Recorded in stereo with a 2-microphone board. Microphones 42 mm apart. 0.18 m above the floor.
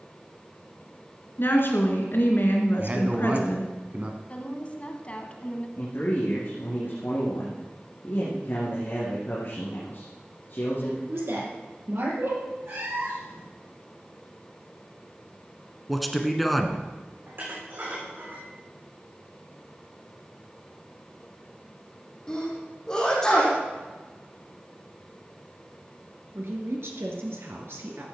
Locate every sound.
1.4 s a woman speaking: 55° left (ahead or behind), 2 m
2.8 s a man speaking: 35° right (ahead or behind), 1.2 m
4.3 s a woman speaking: 30° left (ahead or behind), 1.7 m
5.8 s a man speaking: 45° left (ahead or behind), 3 m
11.1 s a woman speaking: 65° right (ahead or behind), 5 m
12.7 s a cat meowing: 70° right (ahead or behind), 7 m
15.9 s a man speaking: 5° left (ahead or behind), 1.6 m
17.3 s dishes clattering: 55° right (ahead or behind), 7.5 m
22.3 s a sneeze: 15° left (ahead or behind), 7 m
26.4 s a woman speaking: 65° right (ahead or behind), 3 m